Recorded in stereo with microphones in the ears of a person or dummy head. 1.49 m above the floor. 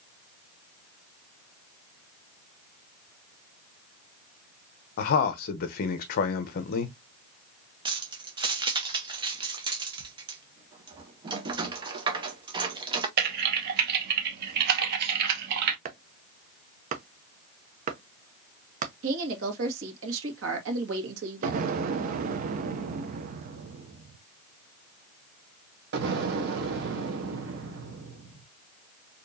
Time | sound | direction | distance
5.0 | a man speaking | 50° left (ahead or behind) | 0.8 m
7.8 | keys jangling | 25° right (ahead or behind) | 0.7 m
13.2 | typing on a keyboard | 60° right (ahead or behind) | 1.1 m
15.8 | chopping | 40° right (ahead or behind) | 0.7 m
19.0 | a woman speaking | 80° right | 1.8 m
21.4 | an explosion | 50° right (ahead or behind) | 0.6 m
25.9 | an explosion | 60° right (ahead or behind) | 1.3 m